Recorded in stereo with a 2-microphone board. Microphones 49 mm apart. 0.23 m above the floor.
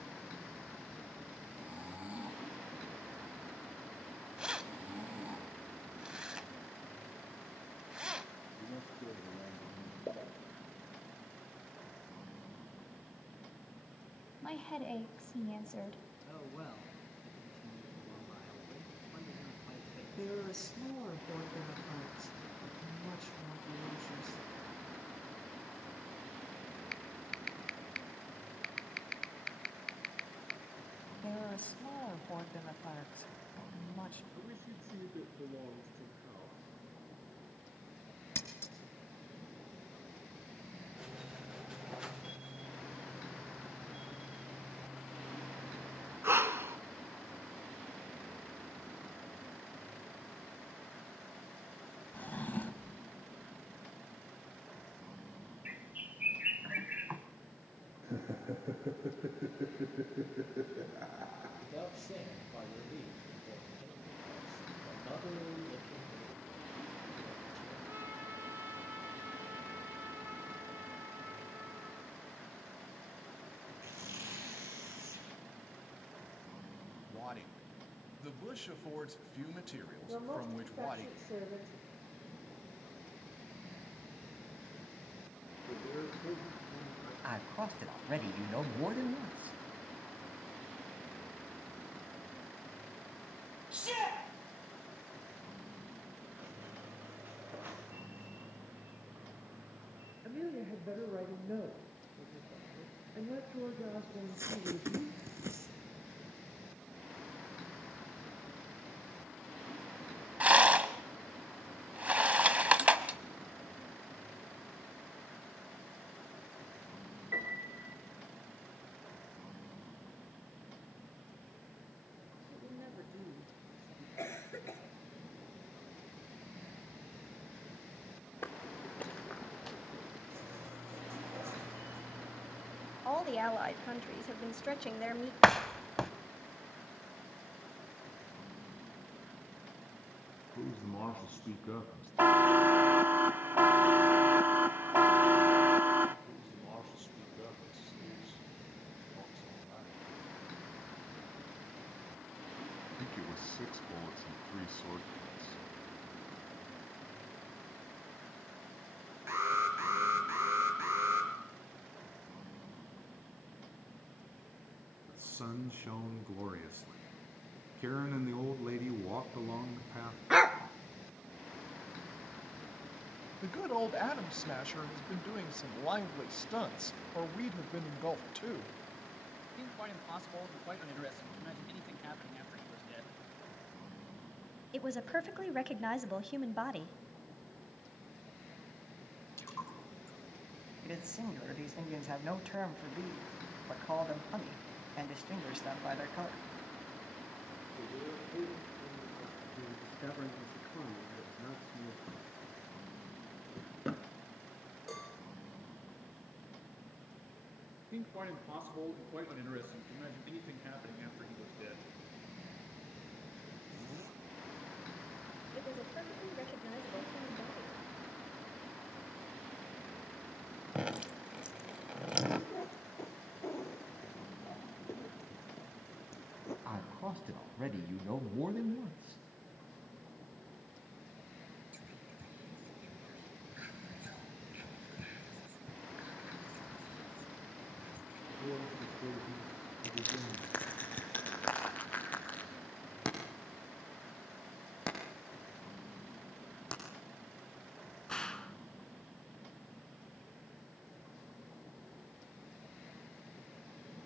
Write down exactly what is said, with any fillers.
My head aches, he answered. Oh, well, continued the one mile away. One does not quite fit. There are smaller bark-rat parrots, much more ferocious. There are smaller bark-rat parrots, much. I wish you'd see if it belongs to the house. Without saying by relief or anything else, the motherly-looking little dog began to chirp. Wadding. The bush affords few materials from which wadding. Servant. The bear told this woman I... I've crossed it already, you know, more than once. Shit! Amelia had better write a note, said her father, and let George Osborne see that if you... It will never do, said the girl. All the Allied countries have been stretching their meat... Suppose the marshal speak up and... Suppose the marshal speak up and say she talks all right. I think it was six bullets and three sword cuts. The sun shone gloriously. Karen and the old lady walked along the path. The good old Atom Smasher has been doing some lively stunts, or we'd have been engulfed too. It seemed quite impossible and quite uninteresting to imagine anything happening after he was dead. It was a perfectly recognizable human body. It is singular these Indians have no term for bees, but call them honey, and distinguish them by their color. The bear told this woman I... Again, discovering as she climbed that it was not smooth. It seemed quite impossible and quite uninteresting to imagine anything happening after he was dead. It was a perfectly recognizable human body. I've crossed it already, you know, more than once. The horrible stages have begun.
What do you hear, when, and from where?
1.4 s snoring: 35° right (ahead or behind), 6 m
4.4 s keys jangling: 15° right (ahead or behind), 1.1 m
8.6 s a man speaking: 65° left (ahead or behind), 5.5 m
10.1 s a pop: 50° left (ahead or behind), 4 m
14.4 s a woman speaking: 20° left (ahead or behind), 1.4 m
16.2 s a man speaking: 15° left (ahead or behind), 2.5 m
20.2 s a woman speaking: 15° left (ahead or behind), 3 m
26.9 s typing on a keyboard: 15° left (ahead or behind), 1.4 m
31.2 s a woman speaking: 35° left (ahead or behind), 1.3 m
34.3 s a man speaking: 65° right (ahead or behind), 2.5 m
38.4 s scissors: 60° left (ahead or behind), 3 m
41.0 s a squeak: 15° right (ahead or behind), 3 m
46.2 s breathing: 60° right (ahead or behind), 0.9 m
52.1 s a drawer: 40° left (ahead or behind), 0.8 m
55.6 s a bird: 35° right (ahead or behind), 1.5 m
58.0 s laughter: 70° right (ahead or behind), 3.5 m
61.6 s a man speaking: centre (ahead or behind), 6.5 m
67.9 s a trumpet: 55° right (ahead or behind), 5.5 m
73.8 s tearing paper: 65° right (ahead or behind), 7 m
77.1 s a man speaking: 10° right (ahead or behind), 1.6 m
80.1 s a woman speaking: 75° right (ahead or behind), 5 m
85.7 s a man speaking: 70° left (ahead or behind), 4 m
87.2 s a man speaking: 35° right (ahead or behind), 1.6 m
93.7 s a shout: 25° right (ahead or behind), 6.5 m
96.3 s a squeak: 50° right (ahead or behind), 5 m
100.2 s a woman speaking: 35° right (ahead or behind), 3.5 m
104.1 s tape being pulled: 70° right (ahead or behind), 1.7 m
110.4 s a rattle: 30° right (ahead or behind), 1.1 m
117.3 s a piano: 65° right (ahead or behind), 4.5 m
122.5 s a woman speaking: 65° right (ahead or behind), 4 m
124.2 s a cough: 70° left (ahead or behind), 4.5 m
128.4 s footsteps: 50° left (ahead or behind), 2.0 m; by 130.2 s 10° right (ahead or behind), 2 m
130.3 s a squeak: 60° right (ahead or behind), 9.5 m
133.1 s a woman speaking: 10° left (ahead or behind), 1.2 m
135.4 s a door slam: 10° left (ahead or behind), 0.8 m
140.6 s a man speaking: 30° left (ahead or behind), 2.5 m
142.2 s a buzzer: 45° right (ahead or behind), 0.6 m
146.2 s a man speaking: 10° right (ahead or behind), 7 m
153.0 s a man speaking: 25° left (ahead or behind), 1.3 m
159.3 s an alarm: 65° right (ahead or behind), 4 m
165.1 s a man speaking: 55° right (ahead or behind), 2 m
170.3 s a dog barking: 10° right (ahead or behind), 0.7 m
173.4 s a woman speaking: 20° left (ahead or behind), 1.0 m
179.6 s a man speaking: 5° left (ahead or behind), 1.0 m
184.7 s a woman speaking: 10° right (ahead or behind), 1.2 m
189.4 s a splash: 70° left (ahead or behind), 5 m
190.8 s a man speaking: 20° right (ahead or behind), 1.5 m
197.8 s a man speaking: 15° left (ahead or behind), 5.5 m
199.4 s a man speaking: 30° left (ahead or behind), 3 m
202.1 s a drawer: centre (ahead or behind), 1.2 m
204.9 s a cowbell: centre (ahead or behind), 6 m
207.9 s a man speaking: 50° right (ahead or behind), 4.5 m
213.7 s a zipper: 75° right (ahead or behind), 4.5 m
215.6 s a woman speaking: 40° left (ahead or behind), 4.5 m
220.8 s dripping: 25° right (ahead or behind), 1.5 m
222.5 s a cat meowing: 75° left (ahead or behind), 2.5 m
226.7 s a man speaking: 35° right (ahead or behind), 1.6 m
231.7 s whispering: 40° right (ahead or behind), 3.5 m
238.3 s a man speaking: 30° right (ahead or behind), 4.5 m
239.8 s crushing: 40° left (ahead or behind), 3 m
241.5 s hammering: 20° left (ahead or behind), 6.5 m
248.1 s a gunshot: 20° left (ahead or behind), 0.6 m